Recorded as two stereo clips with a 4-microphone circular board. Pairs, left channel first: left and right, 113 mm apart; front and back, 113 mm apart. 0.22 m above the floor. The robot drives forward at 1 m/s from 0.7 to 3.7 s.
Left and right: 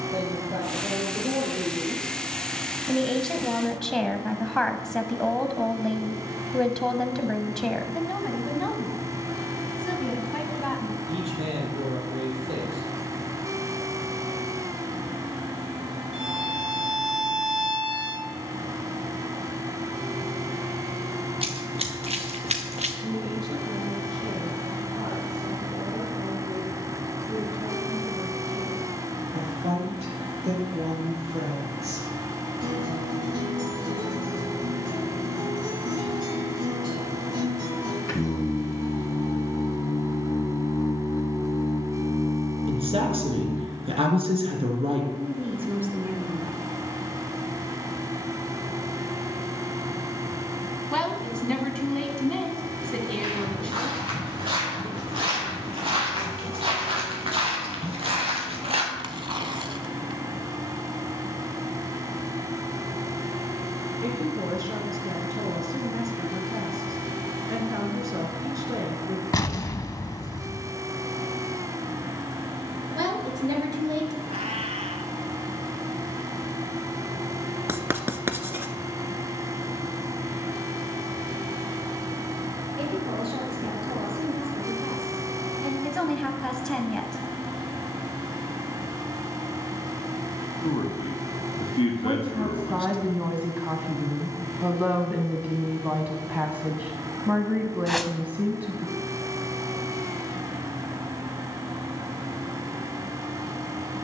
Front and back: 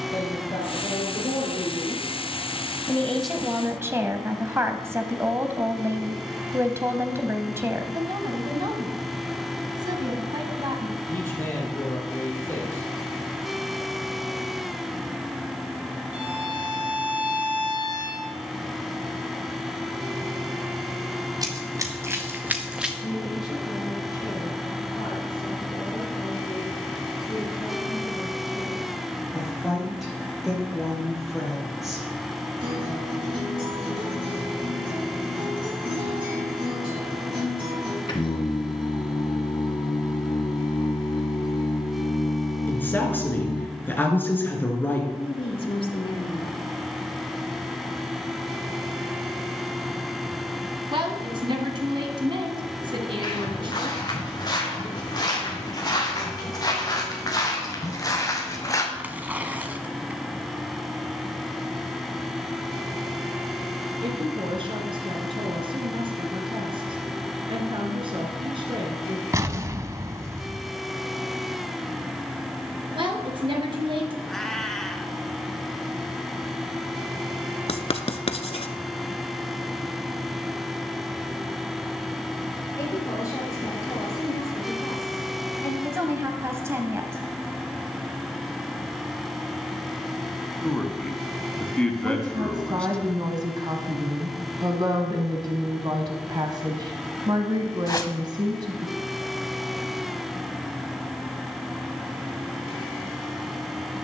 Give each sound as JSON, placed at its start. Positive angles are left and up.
{"t": 0.1, "sound": "a woman speaking", "azimuth_deg": -40, "distance_m": 4.5}
{"t": 2.9, "sound": "a woman speaking", "azimuth_deg": 15, "distance_m": 1.1}
{"t": 7.9, "sound": "a woman speaking", "azimuth_deg": 165, "distance_m": 1.5}
{"t": 11.1, "sound": "a man speaking", "azimuth_deg": -70, "distance_m": 5.5}
{"t": 16.1, "sound": "a violin", "azimuth_deg": -100, "distance_m": 4.0}
{"t": 21.4, "sound": "running footsteps", "azimuth_deg": -125, "distance_m": 2.5}
{"t": 23.0, "sound": "a woman speaking", "azimuth_deg": -50, "distance_m": 7.0}
{"t": 29.3, "sound": "a woman speaking", "azimuth_deg": -90, "distance_m": 6.5}
{"t": 32.6, "sound": "a guitar", "azimuth_deg": -135, "distance_m": 7.5}
{"t": 38.1, "sound": "singing", "azimuth_deg": 35, "distance_m": 1.6}
{"t": 42.7, "sound": "a woman speaking", "azimuth_deg": -70, "distance_m": 2.5}
{"t": 45.2, "sound": "a woman speaking", "azimuth_deg": -20, "distance_m": 2.5}
{"t": 50.9, "sound": "a woman speaking", "azimuth_deg": 165, "distance_m": 2.0}
{"t": 53.2, "sound": "footsteps", "azimuth_deg": -50, "distance_m": 6.5}
{"t": 58.9, "sound": "tearing paper", "azimuth_deg": -110, "distance_m": 1.1}
{"t": 64.0, "sound": "a woman speaking", "azimuth_deg": -145, "distance_m": 3.0}
{"t": 69.3, "sound": "an explosion", "azimuth_deg": 130, "distance_m": 0.7}
{"t": 73.0, "sound": "a woman speaking", "azimuth_deg": -140, "distance_m": 3.0}
{"t": 74.3, "sound": "a cat meowing", "azimuth_deg": -85, "distance_m": 1.1}
{"t": 77.7, "sound": "writing", "azimuth_deg": -20, "distance_m": 0.9}
{"t": 82.8, "sound": "a woman speaking", "azimuth_deg": -60, "distance_m": 4.0}
{"t": 85.8, "sound": "a woman speaking", "azimuth_deg": 165, "distance_m": 1.0}
{"t": 90.6, "sound": "a man speaking", "azimuth_deg": 80, "distance_m": 1.8}
{"t": 92.0, "sound": "a woman speaking", "azimuth_deg": -160, "distance_m": 1.3}
{"t": 97.9, "sound": "a whoosh", "azimuth_deg": 0, "distance_m": 0.9}